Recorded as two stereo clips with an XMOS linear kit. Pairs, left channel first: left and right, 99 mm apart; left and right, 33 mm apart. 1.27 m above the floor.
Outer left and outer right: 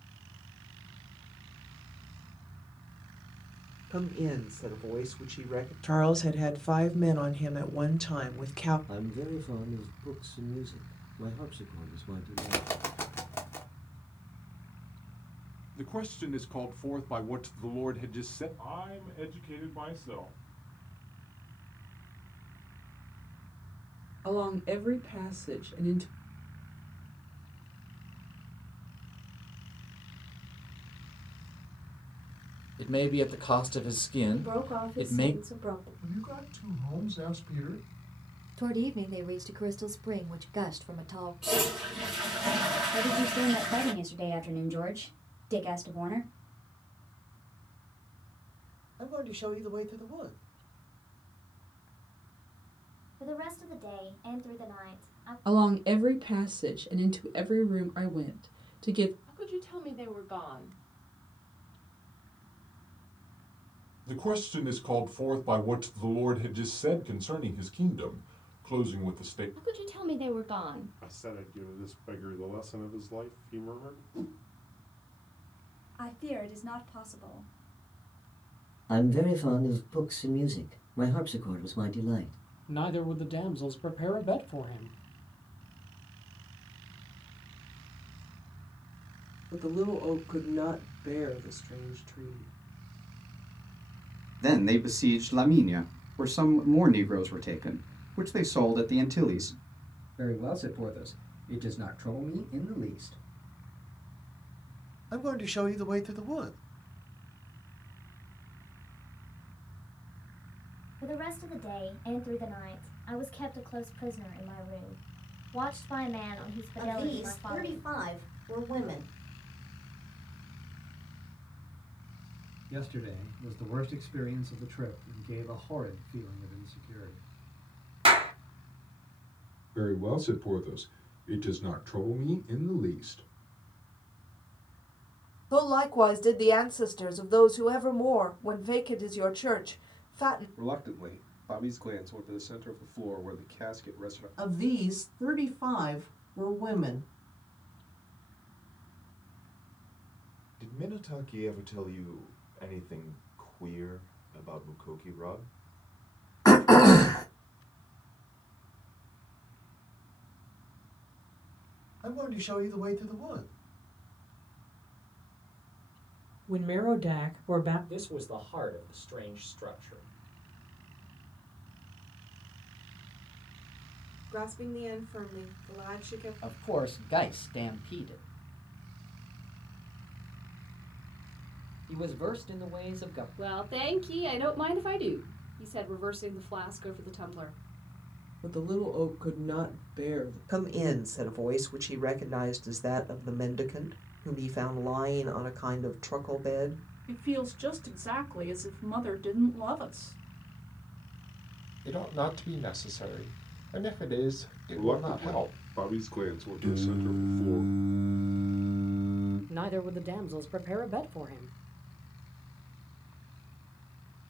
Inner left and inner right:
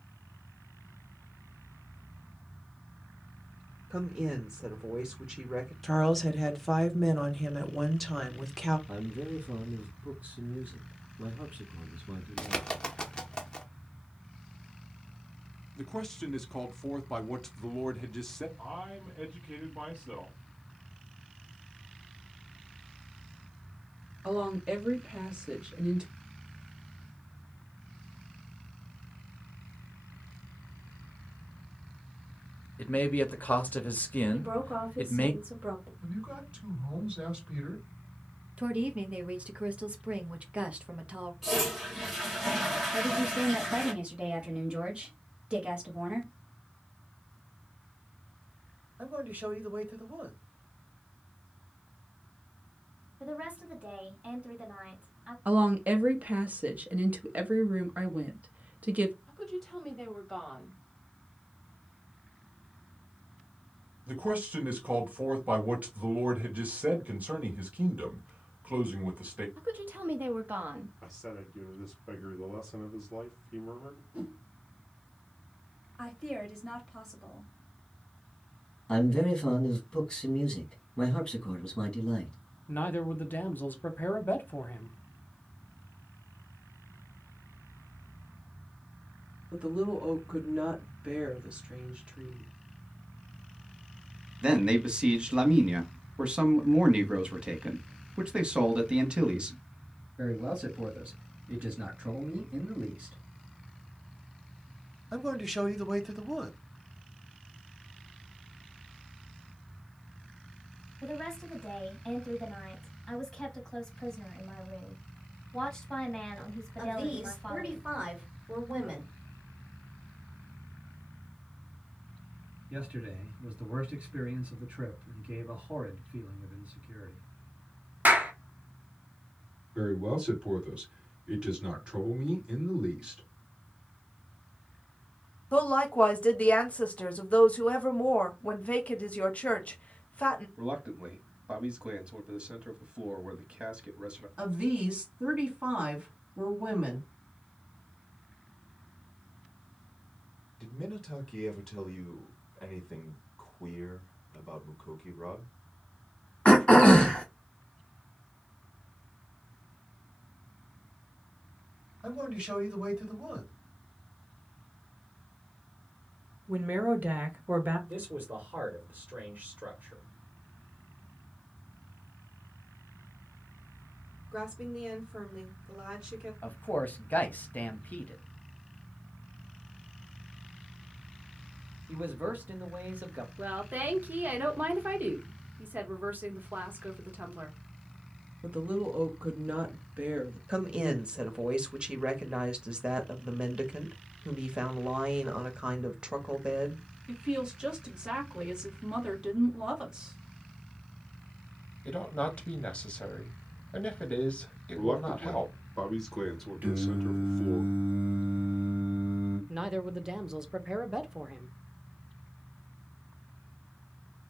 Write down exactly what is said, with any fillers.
"Come in," said a voice which he recognized. Charles had had five men on him at one time with cap. "I'm very fond of books and music. My harpsichord is my delight." The question is called forth by what the Lord had just said. "I'm educated myself." Along every passage and into It may be at the cost of his skin. He broke off his it may... sentence abruptly. "Have you got two homes?" asked Peter. Toward evening, they reached a crystal spring which gushed from a tall... "How did you feel in that fighting yesterday afternoon, George?" Dick asked of Warner. "I'm going to show you the way to the wood." For the rest of the day and through the night, I... Along every passage and into every room I went to give... How could you tell me they were gone? The question is called forth by what the Lord had just said concerning his kingdom, closing with the statement. "How could you tell me they were gone?" "I said I'd give this beggar the lesson of his life," he murmured. "I fear it is not possible." "I'm very fond of books and music. My harpsichord was my delight." "Neither would the damsels prepare a bed for him." But the little oak could not bear the strange tree. Then they besieged Laminia, where some more Negroes were taken, which they sold at the Antilles. "Very well," said Porthos. "It does not trouble me in the least." "I'm going to show you the way to the wood." For the rest of the day and through the night, I was kept a close prisoner in my room, watched by a man on whose fidelity of these, thirty-five were women. Yesterday was the worst experience of the trip and gave a horrid feeling of insecurity. "Very well," said Porthos. "It does not trouble me in the least." "So likewise did the ancestors of those who evermore, when vacant is your church, fatten..." Reluctantly, Bobby's glance went to the center of the floor where the casket rested. "Of these, thirty-five were women." "Did Minotaki ever tell you anything queer about Mukoki, Rob?" "I'm going to show you the way to the wood." When Merodach or Bap... This was the heart of the strange structure. Grasping the end firmly, the lad shook it. Of course, Geist stampeded. He was versed in the ways of government. "Well, thank ye, I don't mind if I do," he said, reversing the flask over the tumbler. But the little oak could not bear the... "Come in," said a voice which he recognized as that of the mendicant, whom he found lying on a kind of truckle bed. "It feels just exactly as if Mother didn't love us." "It ought not to be necessary, and if it is, it will not help." Bobby's glance went to the center of the floor. "Neither would the damsels prepare a bed for him."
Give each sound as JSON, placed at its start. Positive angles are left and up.
{"t": 3.9, "sound": "a woman speaking", "side_deg": -30, "distance_m": 0.6}
{"t": 5.8, "sound": "a woman speaking", "side_deg": 5, "distance_m": 0.7}
{"t": 8.9, "sound": "a man speaking", "side_deg": -50, "distance_m": 1.5}
{"t": 12.4, "sound": "a bird", "side_deg": 25, "distance_m": 0.5}
{"t": 15.8, "sound": "a man speaking", "side_deg": 10, "distance_m": 0.5}
{"t": 18.6, "sound": "a man speaking", "side_deg": -30, "distance_m": 1.1}
{"t": 24.2, "sound": "a woman speaking", "side_deg": -25, "distance_m": 1.2}
{"t": 32.8, "sound": "a man speaking", "side_deg": 55, "distance_m": 0.5}
{"t": 34.3, "sound": "a woman speaking", "side_deg": -60, "distance_m": 1.2}
{"t": 36.0, "sound": "a man speaking", "side_deg": -25, "distance_m": 1.9}
{"t": 38.6, "sound": "a woman speaking", "side_deg": -40, "distance_m": 0.7}
{"t": 41.4, "sound": "a toilet flushing", "side_deg": -5, "distance_m": 1.4}
{"t": 42.9, "sound": "a woman speaking", "side_deg": -30, "distance_m": 0.9}
{"t": 49.0, "sound": "a man speaking", "side_deg": -65, "distance_m": 1.1}
{"t": 53.2, "sound": "a woman speaking", "side_deg": -35, "distance_m": 1.7}
{"t": 55.5, "sound": "a woman speaking", "side_deg": -50, "distance_m": 0.6}
{"t": 59.3, "sound": "a woman speaking", "side_deg": 10, "distance_m": 1.5}
{"t": 64.1, "sound": "a man speaking", "side_deg": -50, "distance_m": 1.3}
{"t": 69.6, "sound": "a woman speaking", "side_deg": -65, "distance_m": 0.7}
{"t": 71.0, "sound": "a man speaking", "side_deg": 5, "distance_m": 1.0}
{"t": 74.1, "sound": "a whoosh", "side_deg": -35, "distance_m": 1.4}
{"t": 76.0, "sound": "a woman speaking", "side_deg": 5, "distance_m": 1.6}
{"t": 78.9, "sound": "a man speaking", "side_deg": 20, "distance_m": 1.3}
{"t": 82.7, "sound": "a man speaking", "side_deg": 65, "distance_m": 0.6}
{"t": 89.5, "sound": "a woman speaking", "side_deg": -30, "distance_m": 1.3}
{"t": 94.4, "sound": "a man speaking", "side_deg": -30, "distance_m": 0.8}
{"t": 100.2, "sound": "a man speaking", "side_deg": -40, "distance_m": 1.6}
{"t": 105.1, "sound": "a man speaking", "side_deg": 0, "distance_m": 0.6}
{"t": 111.0, "sound": "a woman speaking", "side_deg": 15, "distance_m": 1.4}
{"t": 116.8, "sound": "a woman speaking", "side_deg": -30, "distance_m": 1.6}
{"t": 122.7, "sound": "a man speaking", "side_deg": -35, "distance_m": 2.0}
{"t": 128.1, "sound": "a clap", "side_deg": -65, "distance_m": 0.8}
{"t": 129.8, "sound": "a man speaking", "side_deg": -20, "distance_m": 1.8}
{"t": 135.5, "sound": "a woman speaking", "side_deg": 45, "distance_m": 0.7}
{"t": 140.6, "sound": "a man speaking", "side_deg": -35, "distance_m": 0.8}
{"t": 144.4, "sound": "a woman speaking", "side_deg": -35, "distance_m": 2.0}
{"t": 150.6, "sound": "a man speaking", "side_deg": 10, "distance_m": 1.6}
{"t": 156.4, "sound": "throat clearing", "side_deg": 35, "distance_m": 1.0}
{"t": 162.0, "sound": "a man speaking", "side_deg": -30, "distance_m": 1.9}
{"t": 166.5, "sound": "a woman speaking", "side_deg": -65, "distance_m": 0.9}
{"t": 167.9, "sound": "a man speaking", "side_deg": -70, "distance_m": 1.0}
{"t": 174.3, "sound": "a woman speaking", "side_deg": -25, "distance_m": 1.6}
{"t": 176.4, "sound": "a man speaking", "side_deg": 60, "distance_m": 0.6}
{"t": 181.9, "sound": "a man speaking", "side_deg": -60, "distance_m": 0.8}
{"t": 183.4, "sound": "a woman speaking", "side_deg": -70, "distance_m": 0.8}
{"t": 188.4, "sound": "a woman speaking", "side_deg": -45, "distance_m": 0.8}
{"t": 190.5, "sound": "a woman speaking", "side_deg": -30, "distance_m": 0.7}
{"t": 197.1, "sound": "a woman speaking", "side_deg": -25, "distance_m": 1.1}
{"t": 201.8, "sound": "a man speaking", "side_deg": 40, "distance_m": 0.8}
{"t": 204.8, "sound": "a man speaking", "side_deg": 10, "distance_m": 1.1}
{"t": 206.6, "sound": "singing", "side_deg": -65, "distance_m": 1.2}
{"t": 209.5, "sound": "a man speaking", "side_deg": -20, "distance_m": 0.5}